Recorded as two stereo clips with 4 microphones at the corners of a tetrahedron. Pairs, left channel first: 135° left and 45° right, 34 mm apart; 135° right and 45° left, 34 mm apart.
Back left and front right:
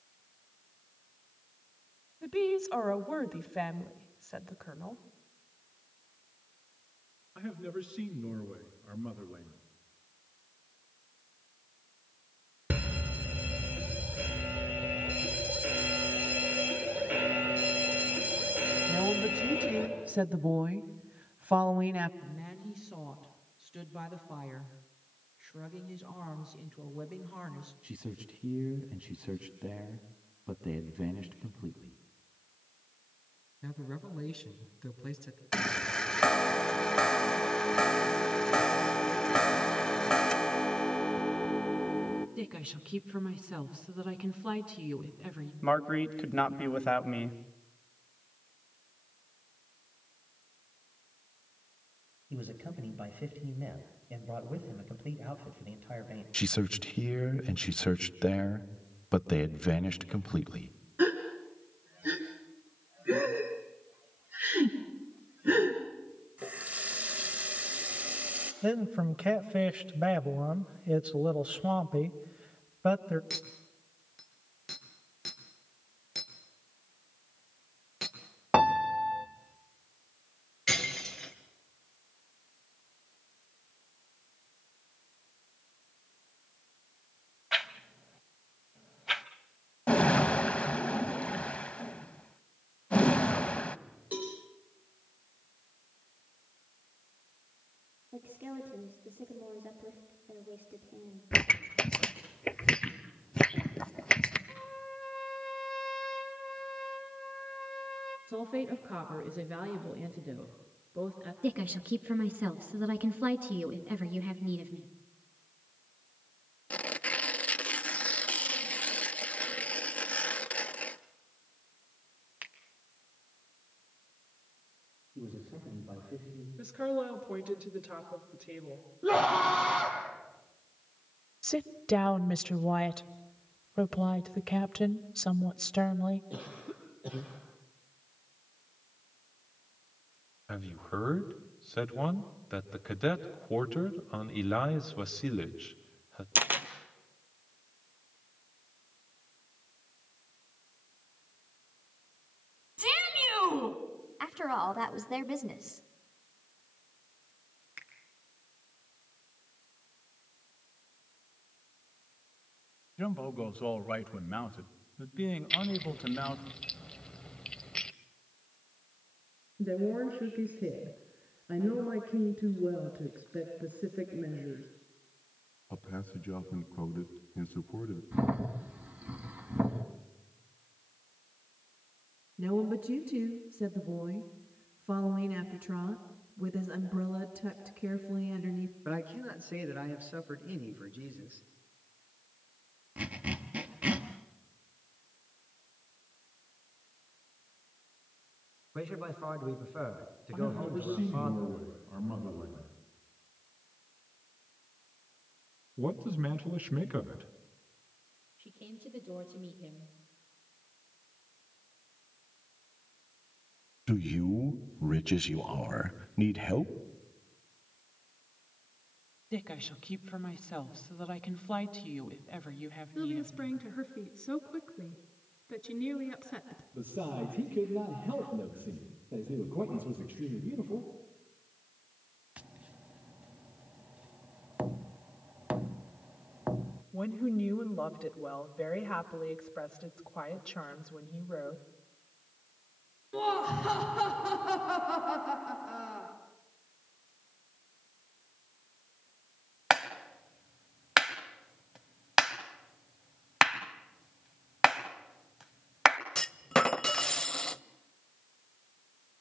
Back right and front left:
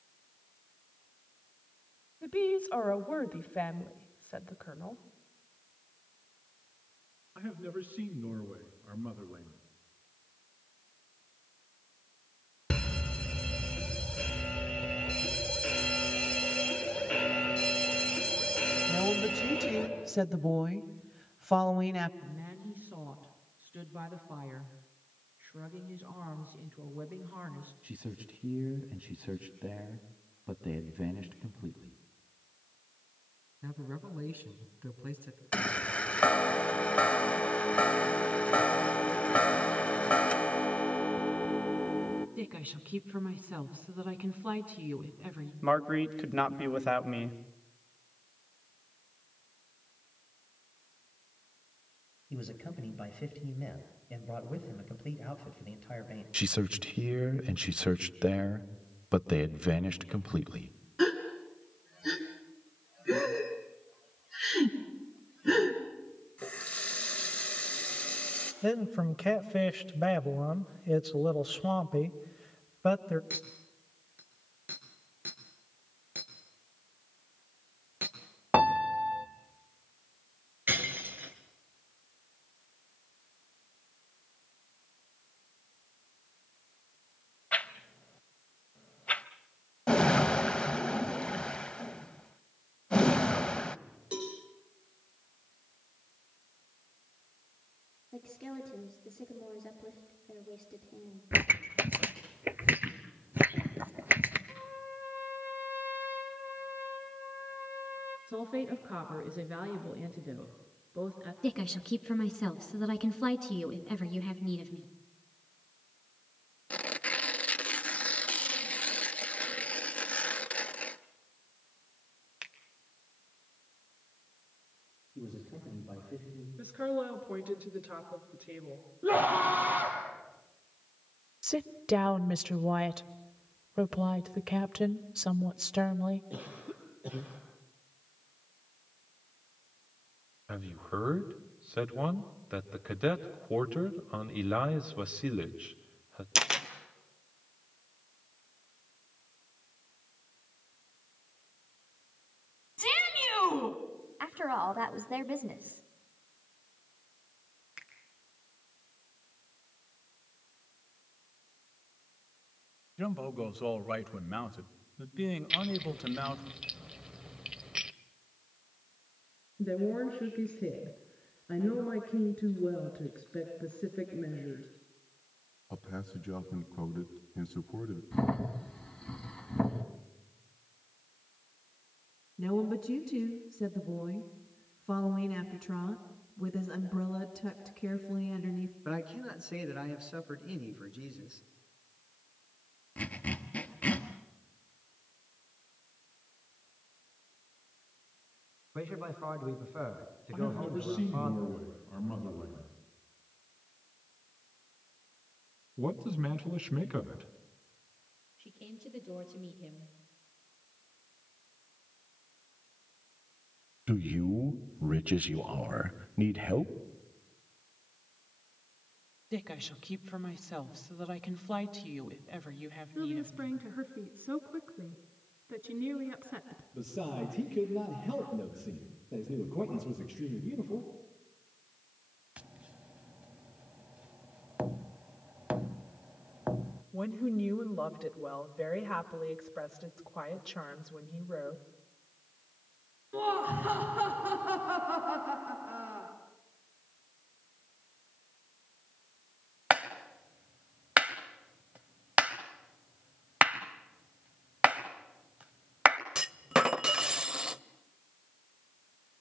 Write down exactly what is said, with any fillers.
"The Bees are a worthy family," said the Colonel. "I have never seen Norway, our motherland." "Tell the tutu," said the boy, following after. The man he sought stood by the fire, shrugging his arms into a webbing harness. She searched here and she searched there, but they had vanished completely. Now the revelation, though placed at the... Dick I shall keep for myself, so that I can fly to you if ever you... Marguerite could not be without me. He was accompanied by fifteen men, and brought with him a complete outfit for the entire band. She searched here and she searched there, but they had vanished completely. Heading from Catfish to Babylon, it's a little swampy, but there... Like skeletons, the sycamores uplift their wasted hands. Sulfate of copper is a valuable antidote, both at... Dick I shall keep for myself, so that I can fly to you if ever you have need of me. He was accompanied by fifteen... Miss Carlyle pointed to the top of the table. "Sit down, Mister Wyatt," replied the captain, somewhat sternly. "Have you heard," said one, "that the cadet quartered on Elias Vasilich had..." Damn you! After all, that was their business. Jumbo goes all right when mounted, but being unable to mount... De Warren shook his head. "I know my king too well to expect pacific measures." A passage often quoted in support of... "No one but you two," said the boy, following after Trot, with his umbrella tucked carefully underneath. "But I cannot say that I have suffered any for Jesus." "Which by far do we prefer? To go home to our father, Norway, our motherland." "What does Mantelish make of it?" She came to the door to meet him. "Do you, rich as you are, need help?" "Dick I shall keep for myself, so that I can fly to you if ever you have need of me." Sylvia sprang to her feet so quickly that she nearly upset them. Besides, he could not help noticing that his new acquaintance was extremely beautiful. One who knew and loved it well very happily expressed its quiet charms when he wrote,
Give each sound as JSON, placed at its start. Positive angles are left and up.
{"t": 2.2, "sound": "a woman speaking", "azimuth_deg": -145, "distance_m": 1.4}
{"t": 7.3, "sound": "a man speaking", "azimuth_deg": 15, "distance_m": 4.0}
{"t": 12.7, "sound": "a fire alarm", "azimuth_deg": -65, "distance_m": 5.5}
{"t": 18.9, "sound": "a woman speaking", "azimuth_deg": -40, "distance_m": 1.4}
{"t": 22.2, "sound": "a woman speaking", "azimuth_deg": 25, "distance_m": 4.0}
{"t": 27.8, "sound": "a man speaking", "azimuth_deg": 0, "distance_m": 1.7}
{"t": 33.6, "sound": "a man speaking", "azimuth_deg": 55, "distance_m": 4.5}
{"t": 35.5, "sound": "a chime", "azimuth_deg": -165, "distance_m": 1.4}
{"t": 42.4, "sound": "a woman speaking", "azimuth_deg": 5, "distance_m": 3.5}
{"t": 45.6, "sound": "a man speaking", "azimuth_deg": 110, "distance_m": 1.4}
{"t": 52.3, "sound": "a man speaking", "azimuth_deg": -75, "distance_m": 5.0}
{"t": 56.3, "sound": "a man speaking", "azimuth_deg": 90, "distance_m": 1.0}
{"t": 61.0, "sound": "a gasp", "azimuth_deg": -40, "distance_m": 3.5}
{"t": 66.4, "sound": "a running tap", "azimuth_deg": -85, "distance_m": 3.0}
{"t": 68.6, "sound": "a man speaking", "azimuth_deg": -50, "distance_m": 1.1}
{"t": 73.3, "sound": "a clink", "azimuth_deg": 45, "distance_m": 3.0}
{"t": 78.5, "sound": "a piano", "azimuth_deg": 5, "distance_m": 2.0}
{"t": 80.7, "sound": "breaking glass", "azimuth_deg": 50, "distance_m": 2.5}
{"t": 87.5, "sound": "a whoosh", "azimuth_deg": -125, "distance_m": 0.9}
{"t": 89.9, "sound": "a whoosh", "azimuth_deg": 170, "distance_m": 0.7}
{"t": 94.1, "sound": "a cowbell", "azimuth_deg": -15, "distance_m": 9.5}
{"t": 98.1, "sound": "a woman speaking", "azimuth_deg": -65, "distance_m": 5.0}
{"t": 101.3, "sound": "a pop", "azimuth_deg": 70, "distance_m": 1.4}
{"t": 104.5, "sound": "a trumpet", "azimuth_deg": 45, "distance_m": 4.0}
{"t": 108.3, "sound": "a woman speaking", "azimuth_deg": -10, "distance_m": 4.0}
{"t": 111.4, "sound": "a woman speaking", "azimuth_deg": -60, "distance_m": 3.0}
{"t": 116.7, "sound": "tearing paper", "azimuth_deg": 175, "distance_m": 0.9}
{"t": 122.4, "sound": "a finger snap", "azimuth_deg": -20, "distance_m": 1.5}
{"t": 125.2, "sound": "a man speaking", "azimuth_deg": -45, "distance_m": 8.5}
{"t": 126.6, "sound": "a woman speaking", "azimuth_deg": 0, "distance_m": 6.0}
{"t": 129.0, "sound": "a scream", "azimuth_deg": 10, "distance_m": 6.5}
{"t": 131.4, "sound": "a woman speaking", "azimuth_deg": 95, "distance_m": 0.9}
{"t": 136.3, "sound": "a cough", "azimuth_deg": -5, "distance_m": 6.5}
{"t": 140.5, "sound": "a man speaking", "azimuth_deg": 60, "distance_m": 1.5}
{"t": 146.3, "sound": "a camera shutter", "azimuth_deg": -25, "distance_m": 1.3}
{"t": 152.8, "sound": "a shout", "azimuth_deg": -90, "distance_m": 3.0}
{"t": 154.2, "sound": "a woman speaking", "azimuth_deg": 25, "distance_m": 2.0}
{"t": 157.8, "sound": "a finger snap", "azimuth_deg": -25, "distance_m": 3.5}
{"t": 163.0, "sound": "a man speaking", "azimuth_deg": 130, "distance_m": 1.1}
{"t": 165.5, "sound": "keys jangling", "azimuth_deg": 100, "distance_m": 0.7}
{"t": 169.6, "sound": "a woman speaking", "azimuth_deg": -80, "distance_m": 4.5}
{"t": 175.7, "sound": "a man speaking", "azimuth_deg": 155, "distance_m": 1.9}
{"t": 178.1, "sound": "a crack", "azimuth_deg": -70, "distance_m": 2.5}
{"t": 182.4, "sound": "a woman speaking", "azimuth_deg": -55, "distance_m": 3.0}
{"t": 188.8, "sound": "a man speaking", "azimuth_deg": -25, "distance_m": 3.5}
{"t": 193.0, "sound": "a zipper", "azimuth_deg": -85, "distance_m": 1.5}
{"t": 198.8, "sound": "a man speaking", "azimuth_deg": 10, "distance_m": 3.5}
{"t": 200.3, "sound": "a man speaking", "azimuth_deg": -70, "distance_m": 8.0}
{"t": 205.8, "sound": "a man speaking", "azimuth_deg": -15, "distance_m": 2.5}
{"t": 208.4, "sound": "a woman speaking", "azimuth_deg": -30, "distance_m": 7.5}
{"t": 213.9, "sound": "a man speaking", "azimuth_deg": 60, "distance_m": 1.2}
{"t": 219.3, "sound": "a woman speaking", "azimuth_deg": 130, "distance_m": 1.7}
{"t": 222.9, "sound": "a woman speaking", "azimuth_deg": 65, "distance_m": 3.5}
{"t": 226.7, "sound": "a man speaking", "azimuth_deg": -40, "distance_m": 7.0}
{"t": 232.4, "sound": "tapping", "azimuth_deg": -5, "distance_m": 0.6}
{"t": 236.9, "sound": "a woman speaking", "azimuth_deg": 160, "distance_m": 1.5}
{"t": 243.1, "sound": "laughter", "azimuth_deg": 25, "distance_m": 4.0}
{"t": 249.7, "sound": "a clap", "azimuth_deg": 20, "distance_m": 1.5}
{"t": 256.1, "sound": "a clunk", "azimuth_deg": 95, "distance_m": 0.6}